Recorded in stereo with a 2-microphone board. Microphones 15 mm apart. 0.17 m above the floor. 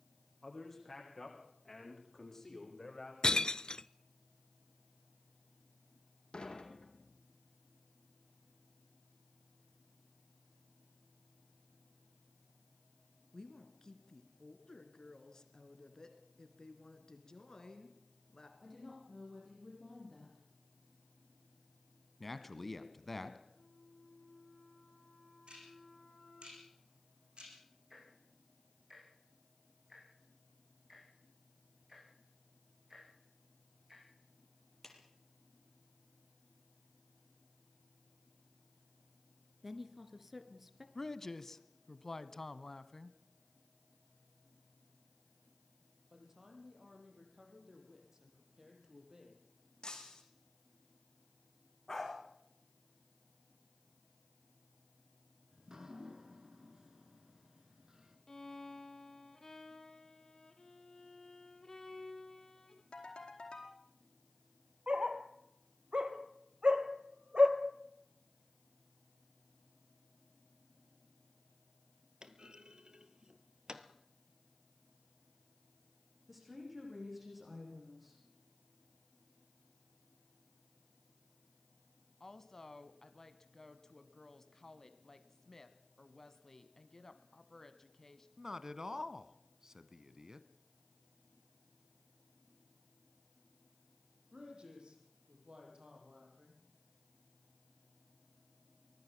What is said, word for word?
Others packed up and concealed their rations. We won't keep the older girls out of it if they want to join. La- I do not know whether you would mind that. Naturally, after that, then he thought of certain spe- Bridges, replied Tom, laughing. By the time the army recovered their wits and prepared to obey, the stranger raised his eyebrows. Also, I'd like to go to a girls' college like Smith or Wesley and get a proper education. Not at all, said the idiot. Bridges, replied Tom, laughing.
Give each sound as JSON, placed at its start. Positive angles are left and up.
{"t": 0.4, "sound": "a man speaking", "side_deg": 15, "distance_m": 8.0}
{"t": 3.2, "sound": "breaking glass", "side_deg": 50, "distance_m": 0.5}
{"t": 6.3, "sound": "dishes clattering", "side_deg": 60, "distance_m": 4.5}
{"t": 13.3, "sound": "a woman speaking", "side_deg": 40, "distance_m": 2.5}
{"t": 18.6, "sound": "a woman speaking", "side_deg": 10, "distance_m": 9.0}
{"t": 22.2, "sound": "a man speaking", "side_deg": 10, "distance_m": 1.5}
{"t": 23.6, "sound": "a flute", "side_deg": 30, "distance_m": 6.0}
{"t": 25.5, "sound": "ticking", "side_deg": -85, "distance_m": 8.5}
{"t": 27.9, "sound": "ticking", "side_deg": -25, "distance_m": 9.5}
{"t": 34.8, "sound": "a clap", "side_deg": 10, "distance_m": 5.0}
{"t": 39.6, "sound": "a woman speaking", "side_deg": -15, "distance_m": 2.0}
{"t": 41.0, "sound": "a man speaking", "side_deg": 20, "distance_m": 1.1}
{"t": 46.1, "sound": "a woman speaking", "side_deg": -25, "distance_m": 6.0}
{"t": 49.8, "sound": "breaking glass", "side_deg": 55, "distance_m": 3.5}
{"t": 51.9, "sound": "a dog barking", "side_deg": 20, "distance_m": 7.5}
{"t": 55.5, "sound": "dripping", "side_deg": -40, "distance_m": 3.0}
{"t": 58.3, "sound": "a violin", "side_deg": 30, "distance_m": 1.8}
{"t": 62.9, "sound": "a ringtone", "side_deg": 70, "distance_m": 4.5}
{"t": 64.9, "sound": "a dog barking", "side_deg": -75, "distance_m": 1.9}
{"t": 72.2, "sound": "a clunk", "side_deg": -55, "distance_m": 1.5}
{"t": 76.3, "sound": "a woman speaking", "side_deg": -5, "distance_m": 8.5}
{"t": 82.2, "sound": "a woman speaking", "side_deg": 25, "distance_m": 1.1}
{"t": 88.4, "sound": "a man speaking", "side_deg": -35, "distance_m": 1.2}
{"t": 94.3, "sound": "a man speaking", "side_deg": -70, "distance_m": 8.5}